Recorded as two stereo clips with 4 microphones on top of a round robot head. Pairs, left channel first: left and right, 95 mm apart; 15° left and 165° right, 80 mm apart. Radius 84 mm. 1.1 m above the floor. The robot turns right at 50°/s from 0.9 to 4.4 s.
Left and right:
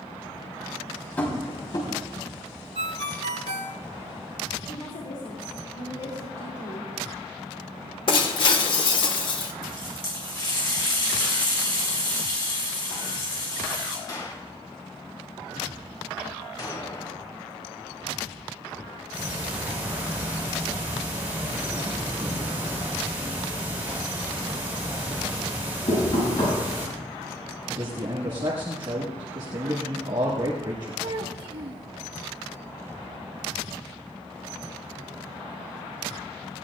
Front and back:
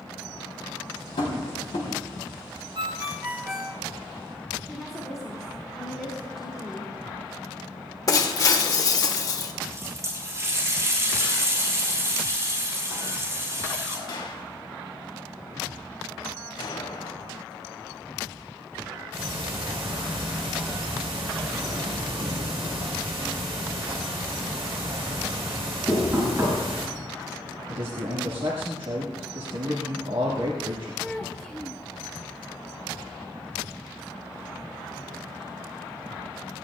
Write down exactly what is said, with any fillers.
It is the Anglo-Saxon trait distinguishing all great creatures.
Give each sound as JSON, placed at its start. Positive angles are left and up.
{"t": 1.2, "sound": "tapping", "azimuth_deg": 15, "distance_m": 3.5}
{"t": 2.8, "sound": "a ringtone", "azimuth_deg": -120, "distance_m": 1.2}
{"t": 4.7, "sound": "a woman speaking", "azimuth_deg": 105, "distance_m": 3.0}
{"t": 8.1, "sound": "breaking glass", "azimuth_deg": 55, "distance_m": 1.3}
{"t": 9.6, "sound": "a running tap", "azimuth_deg": 140, "distance_m": 4.5}
{"t": 14.1, "sound": "a gunshot", "azimuth_deg": 40, "distance_m": 3.0}
{"t": 19.1, "sound": "ticking", "azimuth_deg": -160, "distance_m": 3.0}
{"t": 25.9, "sound": "knocking", "azimuth_deg": 135, "distance_m": 8.0}
{"t": 27.7, "sound": "a man speaking", "azimuth_deg": -140, "distance_m": 1.8}
{"t": 31.0, "sound": "a child speaking", "azimuth_deg": -75, "distance_m": 0.8}